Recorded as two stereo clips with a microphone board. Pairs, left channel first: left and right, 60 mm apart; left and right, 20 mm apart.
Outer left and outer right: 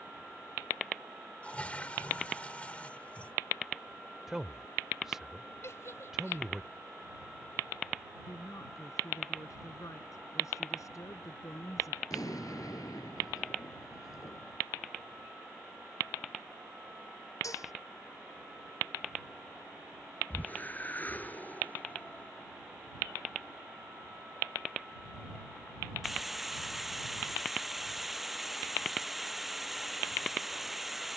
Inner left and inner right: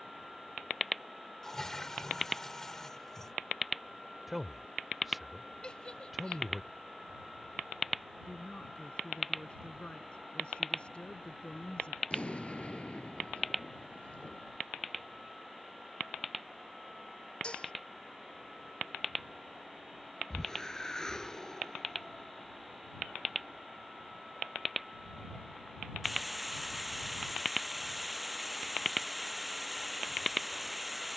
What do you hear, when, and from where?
1.4 s a toilet flushing: 20° left (ahead or behind)
4.3 s a man speaking: 5° right (ahead or behind)
5.6 s a giggle: 55° left (ahead or behind)
8.3 s a woman speaking: 65° left (ahead or behind)
12.1 s an explosion: 80° left
17.4 s dishes clattering: 65° left (ahead or behind)
20.3 s a whoosh: 25° left (ahead or behind)
26.0 s frying: centre (ahead or behind)